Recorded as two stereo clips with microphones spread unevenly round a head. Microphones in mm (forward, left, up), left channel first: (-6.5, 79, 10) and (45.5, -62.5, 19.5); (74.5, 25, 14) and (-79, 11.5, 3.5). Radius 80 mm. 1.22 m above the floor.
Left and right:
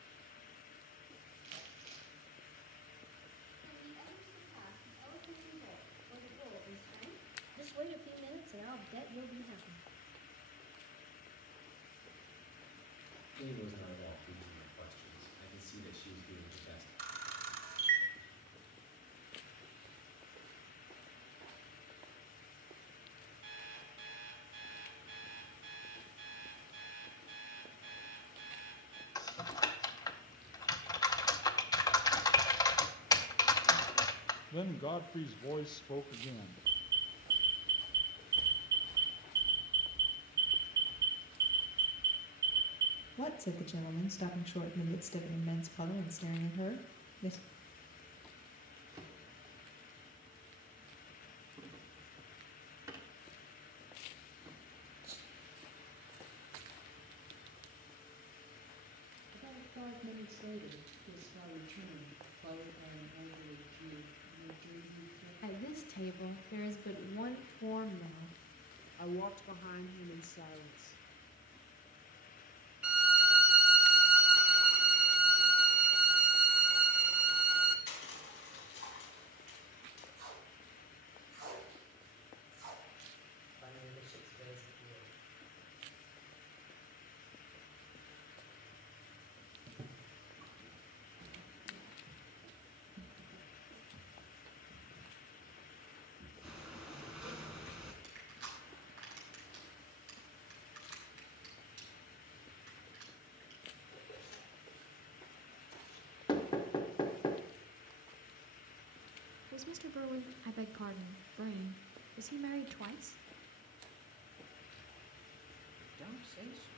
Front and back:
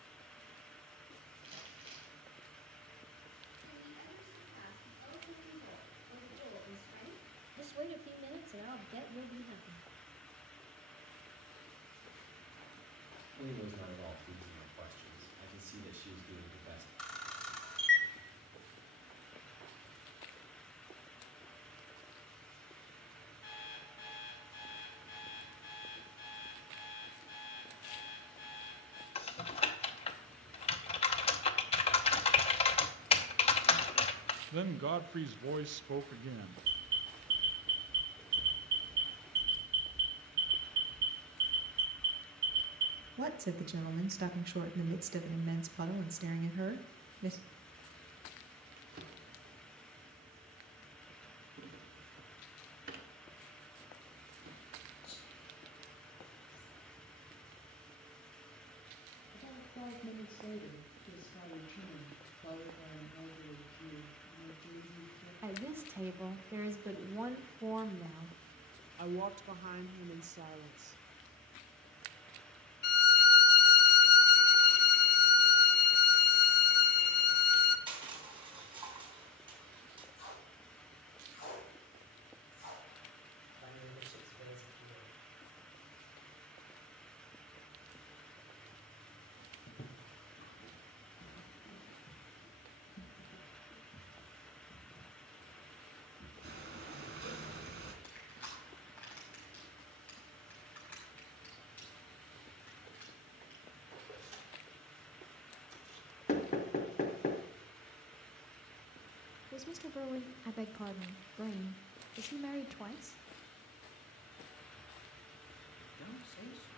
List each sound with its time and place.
1.4 s crumpling: 115° right, 3 m
3.6 s a woman speaking: 135° right, 3.5 m
7.6 s a woman speaking: 125° right, 1.1 m
13.4 s a man speaking: 145° left, 6.5 m
17.0 s a camera shutter: 75° right, 1.6 m
23.4 s an alarm clock: 65° right, 4.5 m
29.1 s typing on a keyboard: 45° left, 0.8 m
34.5 s a man speaking: 175° left, 0.6 m
36.6 s an alarm: 140° right, 4.5 m
43.2 s a woman speaking: 165° left, 1.2 m
48.8 s a drawer: 140° right, 1.4 m
55.0 s whispering: 50° right, 4.5 m
59.3 s a woman speaking: 60° right, 1.9 m
65.4 s a woman speaking: 110° left, 1.2 m
69.0 s a woman speaking: 145° left, 0.6 m
72.8 s a violin: 15° left, 0.9 m
77.9 s crushing: 125° left, 3.5 m
80.2 s tape being pulled: 50° right, 6.5 m
83.6 s a man speaking: 155° right, 5 m
89.7 s footsteps: 30° right, 2 m; by 96.3 s 55° right, 5 m
96.4 s breathing: 155° right, 2.5 m
98.0 s crushing: 75° right, 5.5 m
103.9 s keys jangling: 140° left, 3 m
106.3 s knocking: 50° left, 1.1 m
109.5 s a woman speaking: 85° right, 0.7 m
115.8 s a man speaking: 10° right, 1.8 m